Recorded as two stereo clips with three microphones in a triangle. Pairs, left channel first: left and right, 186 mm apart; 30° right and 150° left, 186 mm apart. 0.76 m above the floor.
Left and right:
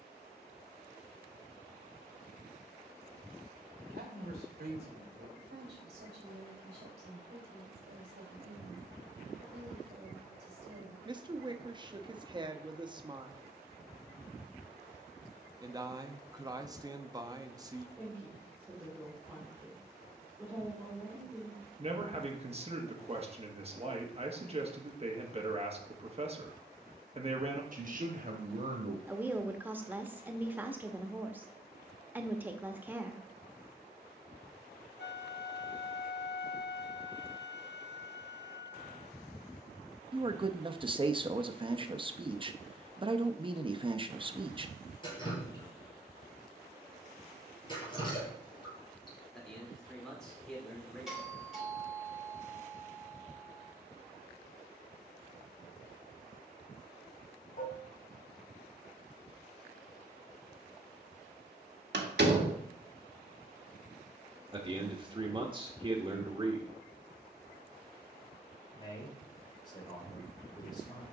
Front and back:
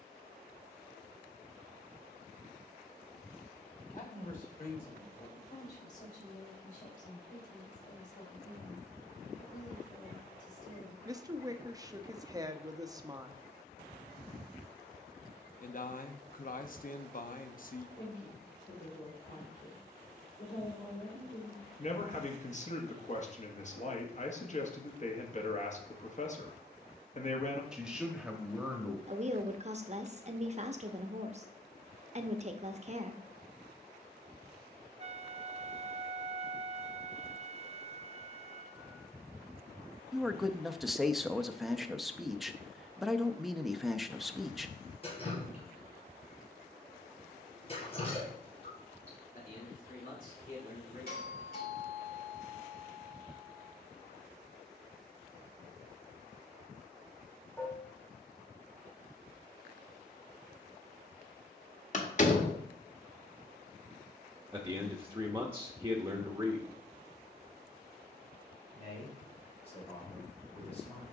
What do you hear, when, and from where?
3.8 s a man speaking: 65° right, 3 m
5.4 s a woman speaking: 70° right, 3.5 m
11.1 s a woman speaking: 145° right, 0.6 m
15.6 s a man speaking: 25° right, 0.7 m
18.0 s a woman speaking: 15° right, 2.5 m
21.8 s a man speaking: 50° right, 1.3 m
27.7 s a man speaking: 125° right, 1.0 m
29.1 s a woman speaking: 165° right, 0.8 m
35.0 s a flute: 100° left, 0.5 m
40.1 s a man speaking: 120° right, 0.5 m
45.0 s dripping: 25° left, 3.5 m
49.3 s a man speaking: 5° left, 3 m
51.1 s a doorbell: 5° right, 4.5 m
57.6 s dishes clattering: 50° left, 1.2 m
61.9 s a door slam: 80° right, 1.2 m
64.5 s a man speaking: 140° right, 0.9 m
68.7 s a man speaking: 25° left, 2.5 m